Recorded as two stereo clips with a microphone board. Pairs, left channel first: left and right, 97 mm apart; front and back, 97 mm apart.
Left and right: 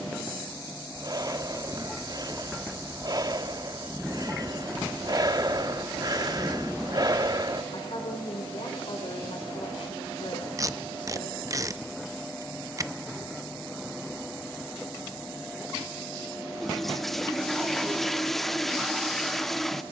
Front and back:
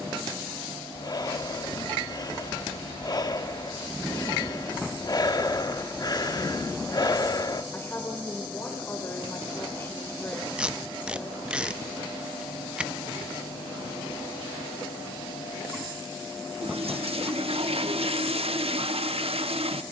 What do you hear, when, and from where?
0.9 s breathing: 45° right, 1.0 m
7.7 s a woman speaking: 65° left, 3 m
10.6 s tape being pulled: 105° right, 0.6 m
16.6 s a toilet flushing: straight behind, 0.7 m